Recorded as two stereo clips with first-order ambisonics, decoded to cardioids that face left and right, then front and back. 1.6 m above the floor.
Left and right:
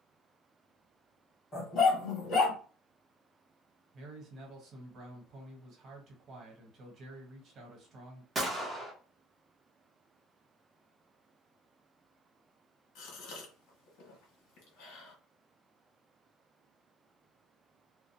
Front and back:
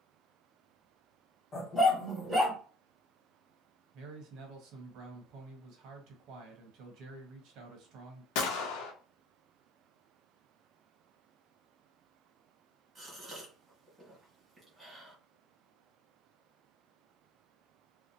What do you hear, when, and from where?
1.5 s a dog barking: 35° left, 1.3 m; by 2.6 s 110° left, 1.5 m
3.9 s a man speaking: 145° right, 0.9 m
8.3 s a gunshot: 10° right, 0.7 m
12.9 s a gasp: 100° left, 1.3 m